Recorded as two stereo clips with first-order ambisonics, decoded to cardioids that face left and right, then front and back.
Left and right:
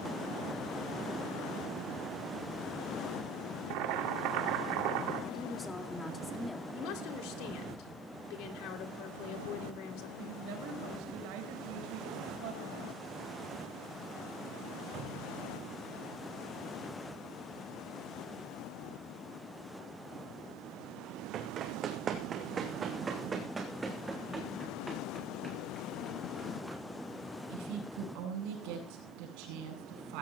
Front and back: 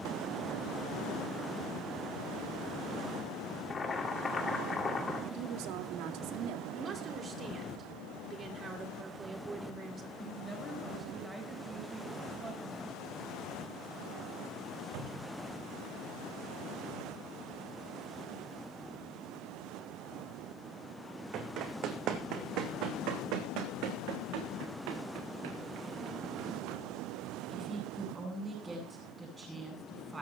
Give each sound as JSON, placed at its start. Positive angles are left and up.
{"t": 3.7, "sound": "boiling", "azimuth_deg": -75, "distance_m": 2.5}
{"t": 5.3, "sound": "a woman speaking", "azimuth_deg": 170, "distance_m": 2.5}
{"t": 6.7, "sound": "a woman speaking", "azimuth_deg": 115, "distance_m": 3.0}
{"t": 10.2, "sound": "a woman speaking", "azimuth_deg": -100, "distance_m": 7.0}
{"t": 14.9, "sound": "a cupboard door", "azimuth_deg": -155, "distance_m": 4.5}
{"t": 21.3, "sound": "running footsteps", "azimuth_deg": -140, "distance_m": 2.5}
{"t": 27.5, "sound": "a woman speaking", "azimuth_deg": -105, "distance_m": 9.0}